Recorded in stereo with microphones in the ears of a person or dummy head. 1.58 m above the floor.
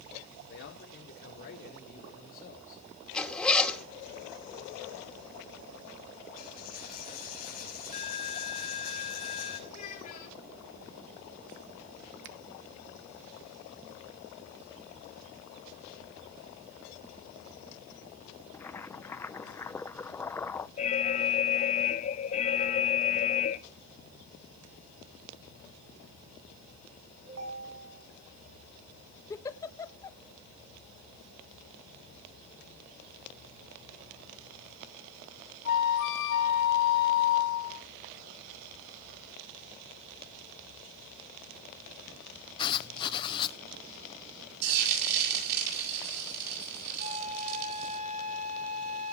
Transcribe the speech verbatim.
They offered him to come right in and meet for themselves.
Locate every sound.
0.5 s a man speaking: 65° left (ahead or behind), 4.5 m; by 2.8 s 40° left (ahead or behind), 5 m
3.1 s a zipper: centre (ahead or behind), 2 m
6.4 s a dropped coin: 40° left (ahead or behind), 5 m
9.7 s a child speaking: 40° left (ahead or behind), 5 m
12.2 s a finger snap: 65° right (ahead or behind), 1.0 m
18.5 s boiling: 10° left (ahead or behind), 0.8 m
20.8 s an alarm: 40° left (ahead or behind), 1.1 m
27.2 s a ringtone: 80° right, 6 m
29.3 s a giggle: 15° left (ahead or behind), 1.2 m
35.6 s a flute: 70° left (ahead or behind), 3 m
42.6 s writing: 30° left (ahead or behind), 0.8 m
44.6 s frying: 60° right (ahead or behind), 8 m
47.0 s a flute: 35° right (ahead or behind), 1.8 m